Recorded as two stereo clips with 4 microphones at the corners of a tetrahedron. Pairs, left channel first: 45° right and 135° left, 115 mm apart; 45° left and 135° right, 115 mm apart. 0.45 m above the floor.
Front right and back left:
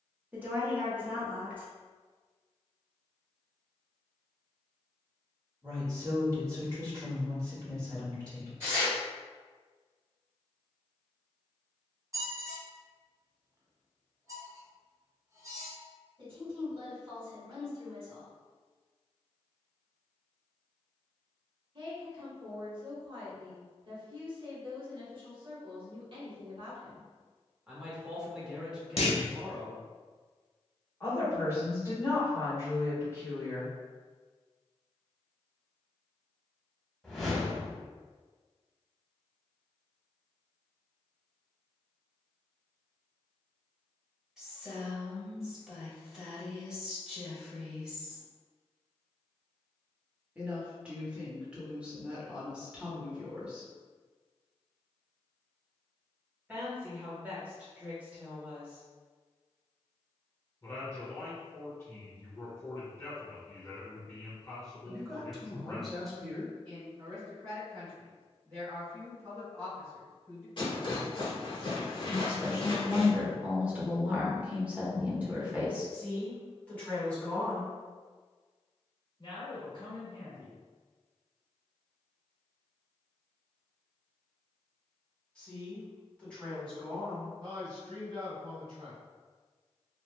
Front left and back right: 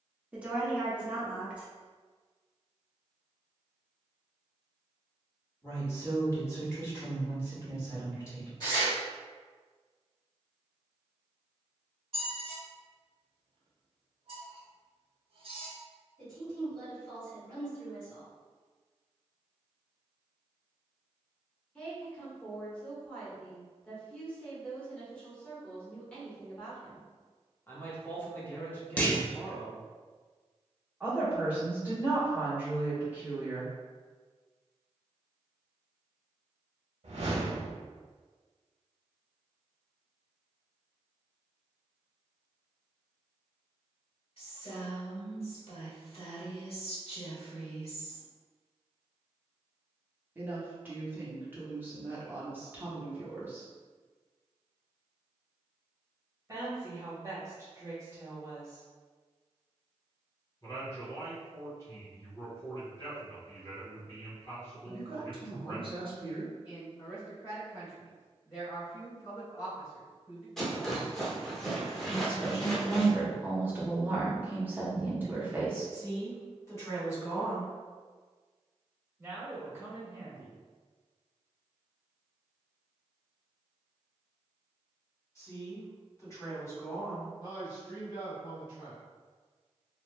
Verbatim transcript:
The door in the yard was not locked. Right, so did Sir Tristram once again said undertake? The tainting blood of falsehood runs through us all. Haig had come forward so quietly that few save those in official circles knew anything about him. I might fall from the garret together tomorrow. Other persons did not find Julia peculiar. Sounds by Thaddeus Jeffries. Enough, do you think, to loosen that honest tongue of yours? Fancy how vexed Drakestail was. But on July fourteenth, he reported definitely that it would be impossible Have you for got him two to humps, rent. asked Peter. In aristocratic countries, there are few public officers who do. An expression of wonder, almost of alarm, came suddenly into her face. See, the trailer's gone. Now it'll come in handy. See, the trail is gone. I've streamed out upon the track.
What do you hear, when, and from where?
0.3 s a woman speaking: 165° left, 0.7 m
5.6 s a woman speaking: 95° left, 1.5 m
8.6 s tearing paper: 75° left, 2.0 m
12.1 s a squeak: 165° right, 0.6 m
16.2 s a woman speaking: 115° left, 2.0 m
21.8 s a woman speaking: 120° left, 1.0 m
27.7 s a man speaking: 70° left, 0.8 m
29.0 s a clunk: 30° right, 0.6 m
31.0 s a woman speaking: 75° right, 1.4 m
37.0 s a whoosh: 135° right, 0.8 m
44.4 s a woman speaking: 50° left, 1.2 m
50.4 s a woman speaking: 165° right, 0.9 m
56.5 s a woman speaking: 160° right, 1.3 m
60.6 s a man speaking: straight ahead, 1.3 m
64.8 s a man speaking: 135° right, 1.0 m
66.6 s a man speaking: 95° left, 1.8 m
70.6 s a rattle: 40° right, 0.9 m
72.1 s a woman speaking: 175° right, 0.9 m
75.9 s a woman speaking: 15° left, 1.5 m
79.2 s a man speaking: 70° right, 1.2 m
85.3 s a woman speaking: 20° left, 1.4 m
87.4 s a man speaking: 90° left, 1.7 m